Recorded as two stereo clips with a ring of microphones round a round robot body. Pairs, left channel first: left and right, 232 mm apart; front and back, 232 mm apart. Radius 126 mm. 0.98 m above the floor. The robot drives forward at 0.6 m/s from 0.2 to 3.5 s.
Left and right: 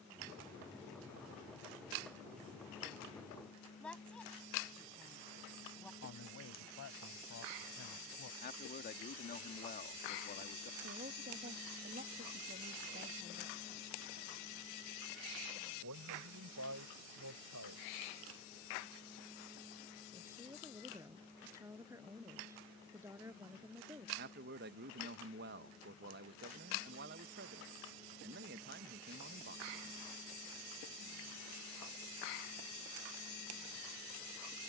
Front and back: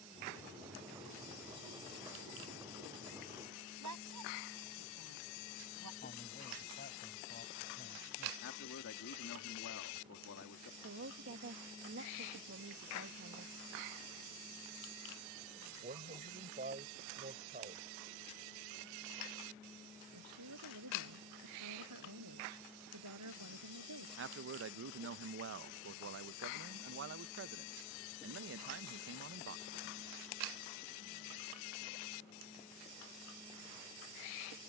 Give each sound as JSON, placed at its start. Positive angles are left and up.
{"t": 3.8, "sound": "a woman speaking", "azimuth_deg": 175}
{"t": 6.0, "sound": "a man speaking", "azimuth_deg": 60}
{"t": 8.4, "sound": "a man speaking", "azimuth_deg": 40}
{"t": 10.8, "sound": "a woman speaking", "azimuth_deg": -150}
{"t": 15.8, "sound": "a man speaking", "azimuth_deg": -125}
{"t": 20.1, "sound": "a woman speaking", "azimuth_deg": -170}
{"t": 24.2, "sound": "a man speaking", "azimuth_deg": -145}